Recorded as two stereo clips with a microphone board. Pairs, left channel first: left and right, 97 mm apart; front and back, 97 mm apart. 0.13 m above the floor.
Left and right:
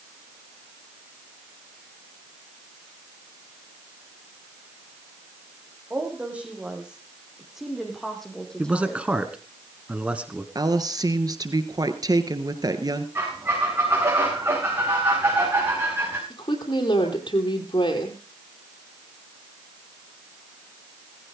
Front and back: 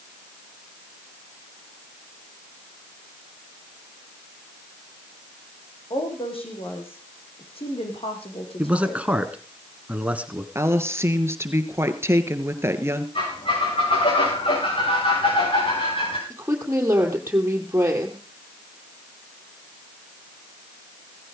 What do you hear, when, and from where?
5.9 s a woman speaking: 15° right, 6 m; by 9.3 s 15° left, 4 m
8.6 s a man speaking: 140° right, 1.4 m
10.6 s a woman speaking: 125° right, 1.7 m
13.2 s a squeak: 25° right, 7 m
16.3 s a woman speaking: 115° left, 3 m